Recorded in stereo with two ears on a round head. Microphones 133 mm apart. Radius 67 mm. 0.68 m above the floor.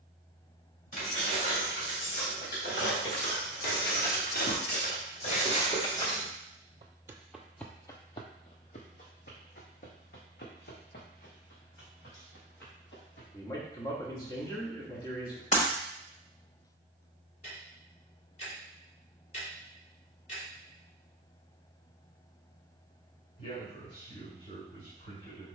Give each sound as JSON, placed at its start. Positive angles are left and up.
{"t": 0.9, "sound": "keys jangling", "side_deg": 55, "distance_m": 2.5}
{"t": 6.8, "sound": "footsteps", "side_deg": -25, "distance_m": 0.7}
{"t": 13.3, "sound": "a man speaking", "side_deg": 25, "distance_m": 1.2}
{"t": 15.5, "sound": "breaking glass", "side_deg": 45, "distance_m": 1.1}
{"t": 17.4, "sound": "ticking", "side_deg": 50, "distance_m": 2.0}
{"t": 23.4, "sound": "a man speaking", "side_deg": 50, "distance_m": 2.5}